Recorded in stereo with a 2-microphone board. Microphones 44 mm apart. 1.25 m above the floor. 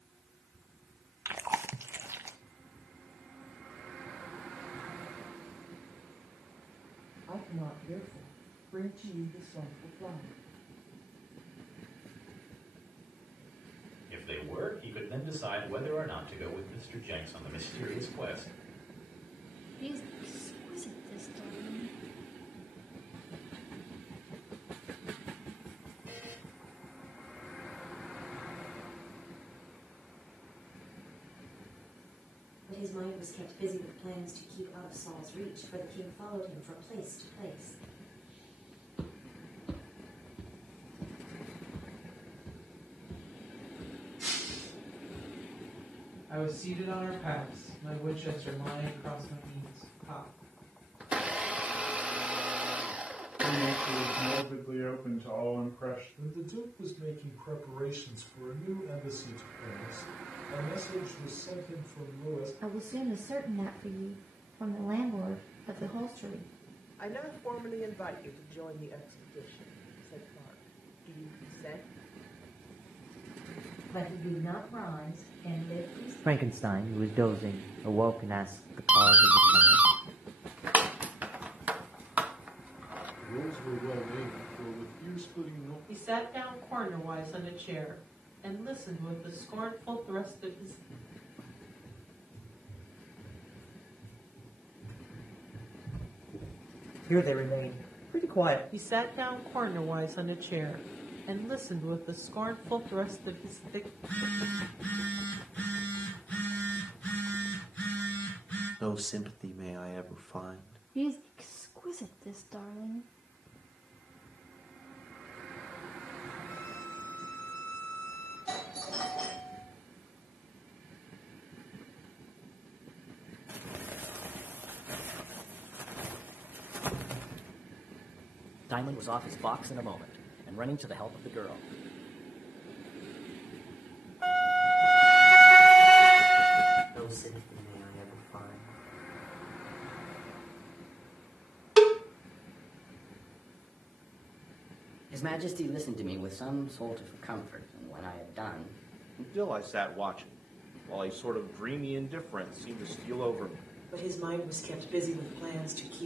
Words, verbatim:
I cannot, therefore, bring to you the sons of God. If they were, he could then decide whether or not to go with Mister Jenks on the mysterious quest. He's exquisite this time. But his mind was kept busy with plans to keep out of Saul's reach, for the king followed him from place to place. I was seated on our paths, my Winchester lying across my knees, cocked. Her nature was morbidly open to all impressions. When the Duke was making preparations for a new embassy to Paris, a message was sent him from Louis. I will soon ascertain that for you, from the landlord of the hostelry. I now formally invite you to join the expedition, said Clark. Do you consent? But he did not rise and live peacefully. Frankenstein, who was dozing, awoke and asked the cause of the tumult. The rules were well made, for with ear-splitting noise. He sat down corner-wise on a chair and listened with a scornful thrust of his... Here they remained, pretty quiet. He sat down corner-wise on a chair and listened with a scornful thrust of his thick... No sympathy may I ever find. He is exquisite, this darling. Diamond was off his box in a moment and running to the help of the girl. No sympathy may I ever find. His Majesty listened to me with some sort of comfort, and when I had done... Until I sat watching, while a sort of dreamy indifference seemed to steal over me. But his mind was kept busy with plans to keep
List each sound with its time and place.
1.2 s chewing: 60° right (ahead or behind), 0.5 m
7.3 s a woman speaking: 30° right (ahead or behind), 3 m
14.1 s a man speaking: 45° right (ahead or behind), 7 m
19.8 s a woman speaking: 10° right (ahead or behind), 2.5 m
26.1 s a buzzer: 35° right (ahead or behind), 5.5 m
32.7 s a woman speaking: 20° left (ahead or behind), 7 m
37.8 s footsteps: 25° right (ahead or behind), 2 m; by 45.2 s 5° right (ahead or behind), 6 m
44.2 s breaking glass: 5° right (ahead or behind), 8.5 m
46.3 s a woman speaking: centre (ahead or behind), 6.5 m
51.0 s a blender: 25° right (ahead or behind), 0.6 m
53.4 s a man speaking: 25° left (ahead or behind), 5.5 m
56.2 s a man speaking: 60° right (ahead or behind), 5.5 m
62.6 s a woman speaking: 65° right (ahead or behind), 1.7 m
67.0 s a woman speaking: 40° left (ahead or behind), 1.7 m
73.9 s a woman speaking: 65° left (ahead or behind), 5.5 m
76.2 s a man speaking: 50° right (ahead or behind), 0.5 m
78.9 s a doorbell: 35° right (ahead or behind), 0.8 m
83.2 s a man speaking: 25° left (ahead or behind), 3.5 m
85.9 s a woman speaking: 30° right (ahead or behind), 6 m
90.9 s a cupboard door: 50° left (ahead or behind), 5.5 m
97.1 s a man speaking: 75° left (ahead or behind), 1.5 m
98.7 s a woman speaking: 70° right (ahead or behind), 1.1 m
103.9 s a phone buzzing: 30° left (ahead or behind), 4.5 m
108.8 s a man speaking: 5° right (ahead or behind), 1.3 m
111.0 s a woman speaking: 5° left (ahead or behind), 0.7 m
116.5 s a violin: 50° left (ahead or behind), 5.5 m
118.5 s a doorbell: 15° left (ahead or behind), 4 m
123.5 s crumpling: 45° right (ahead or behind), 0.7 m
128.7 s a man speaking: 40° right (ahead or behind), 0.7 m
134.2 s a flute: 5° left (ahead or behind), 0.5 m
136.9 s a man speaking: 55° left (ahead or behind), 5 m
141.8 s a cowbell: centre (ahead or behind), 0.9 m
145.1 s a man speaking: 10° right (ahead or behind), 2 m
149.3 s a man speaking: 25° right (ahead or behind), 1.1 m
153.9 s a woman speaking: 40° right (ahead or behind), 4.5 m